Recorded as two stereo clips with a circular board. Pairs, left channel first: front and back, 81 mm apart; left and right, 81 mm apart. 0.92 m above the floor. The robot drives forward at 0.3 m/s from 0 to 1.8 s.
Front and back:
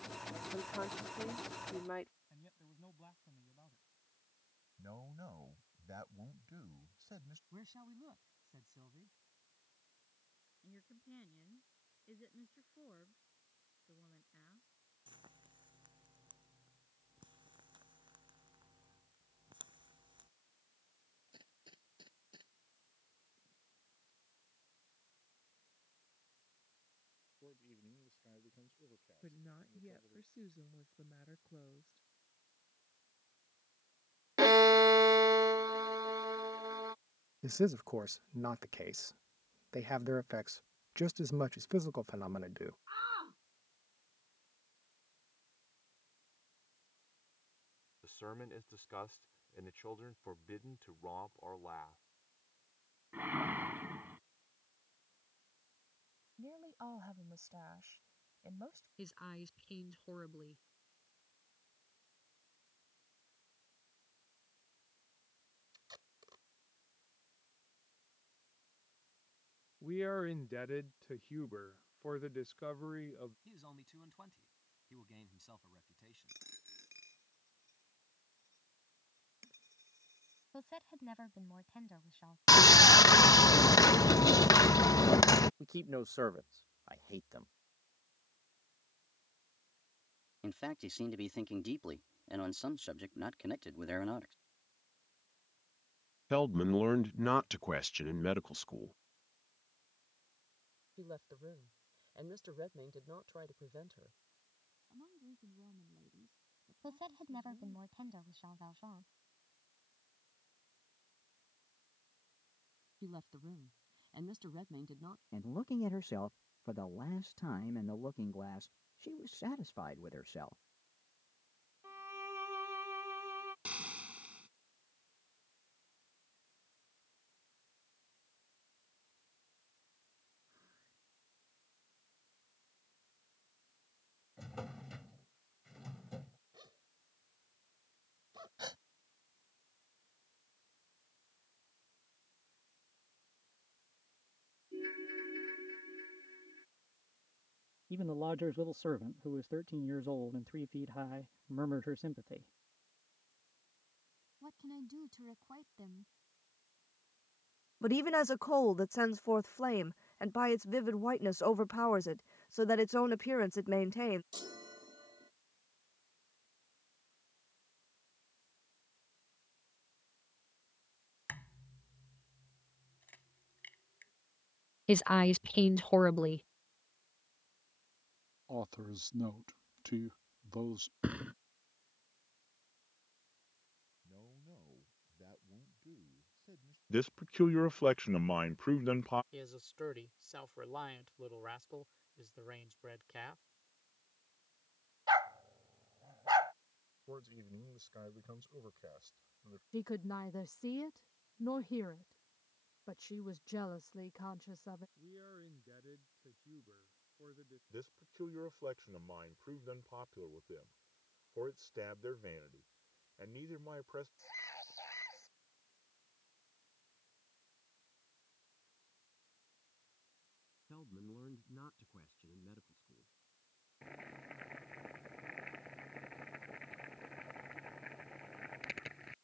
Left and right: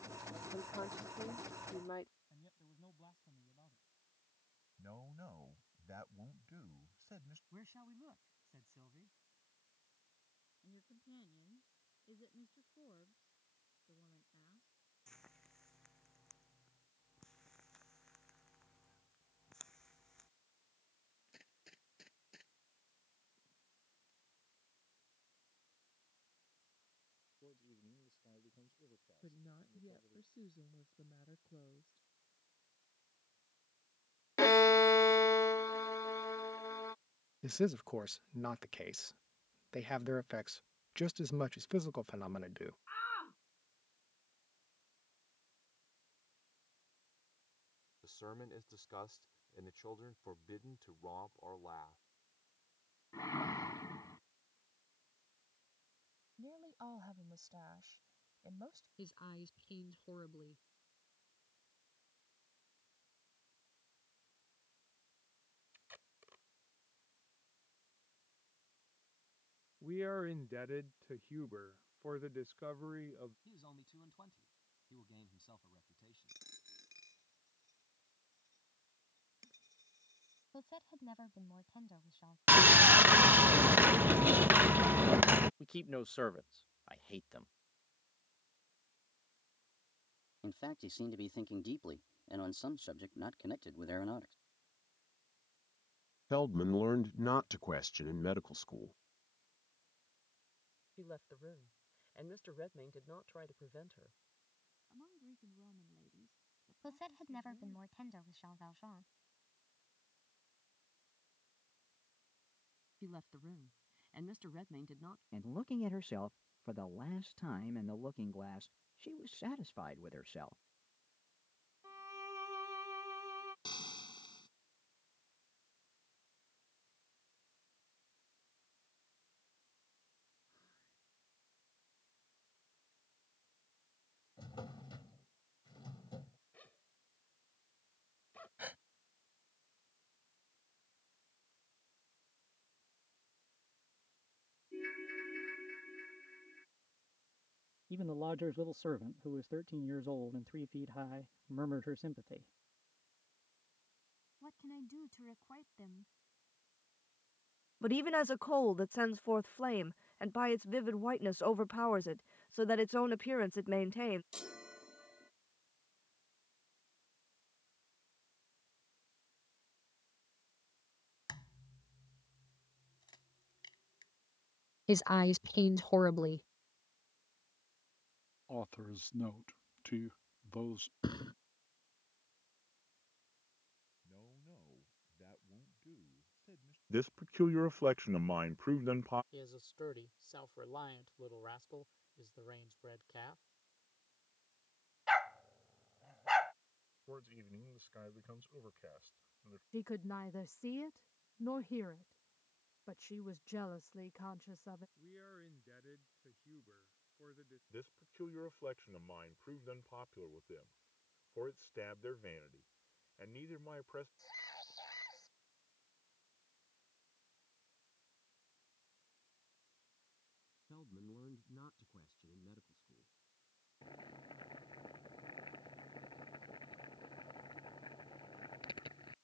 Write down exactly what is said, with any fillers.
Unconsciously, you might. And yet there was no blasphemy about it. No, no, that won't do, said Mister Where shall we look? Said Sylvie. And your companion, is it Mister Forbes? The woman asked. Toward evening, the sky becomes overcast. But not yet, for Susan was the matter closed. This is, of course, not the case. They have their effects just as much as physical phenomena do. The sermon is discussed, and the children forbidden to romp or laugh. Nearly all have a mustache, and most his eyes pained horribly. We are indebted to Huber for the discovery of... He is only two and twenty. He will gain himself a reputation. Cosette had never been more tender with Jean. We keep no servants. I hate them. In fact, he seemed to be thinking deeply, and on some subject not connected with aeronautics. Feldman learned not to question in medical school. She left the room, and Mister Redmayne did not try to prevent her. Among Greek and Roman ladies, Cosette had never been more tender with Jean Valjean. She left the room, and Mister Redmayne did not. And looking at herself for the last time in the looking glass, she was satisfied with herself. Even the lodger's little servant, who was thirteen years old and three feet high, murmured her sympathy. What can I do to requite them? But even as a coal that sends forth flame, and by its vivid whiteness overpowers it, so that its own appearance it maintains. His eyes pained horribly. Author's note to those... No, no, that won't do, said Mister This peculiar reflection of mine proved unpopular. He is a sturdy, self-reliant little rascal, is the range-bred calf. Towards evening, the sky becomes overcast. And the... She could neither see it nor hear it, but she was jealously conscious of it. We are indebted to Huber for the... This peculiar reflection of mine proved unpopular with them, for it stabbed their vanity, and neither my oppressed... Feldman learned not to question in medical school.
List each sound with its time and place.
0.5 s a woman speaking: 65° left; by 2.1 s 75° left
2.3 s a man speaking: 70° left
4.8 s a man speaking: 140° right
7.5 s a man speaking: 145° right
10.6 s a woman speaking: 75° left
15.1 s frying: 175° left
21.3 s a gunshot: 175° right
27.4 s a man speaking: 75° left
29.2 s a woman speaking: 80° left
34.4 s a violin: 140° left
37.4 s a man speaking: 170° right
42.9 s a shout: 155° left
48.0 s a man speaking: 65° left
53.1 s a whoosh: 120° left
56.4 s a woman speaking: 130° right
59.0 s a woman speaking: 85° left
65.7 s tape being pulled: 155° right
69.8 s a man speaking: 75° right
73.5 s a man speaking: 90° left
76.3 s a dropped coin: 130° right
80.5 s a woman speaking: 80° left
82.5 s sawing: 30° right
85.6 s a man speaking: 170° left
90.4 s a man speaking: 95° left
96.3 s a man speaking: 95° left
101.0 s a woman speaking: 155° left
104.9 s a woman speaking: 175° right
106.8 s a woman speaking: straight behind
113.0 s a woman speaking: 165° right
115.3 s a man speaking: 20° left
121.8 s a violin: 130° right
123.7 s frying: 105° left
130.5 s whispering: 130° left
134.4 s a drawer: 95° left
136.5 s a zipper: 160° left
138.6 s a gasp: 160° right
144.7 s a ringtone: 175° left
147.9 s a man speaking: 135° right
154.4 s a woman speaking: 145° left
157.8 s a woman speaking: 35° left
164.3 s a chime: 170° right
171.3 s a crack: 70° left
174.9 s a woman speaking: 70° left
178.5 s a man speaking: 155° left
181.0 s a thud: 105° left
184.0 s a man speaking: 150° left
186.9 s a man speaking: 70° right
189.3 s a man speaking: 95° left
195.1 s a dog barking: 175° right
197.1 s a man speaking: 155° right
199.7 s a woman speaking: 35° left
205.0 s a man speaking: 175° left
207.7 s a man speaking: 150° left
214.2 s a scream: 50° left
220.7 s a man speaking: 70° left
223.8 s boiling: 90° left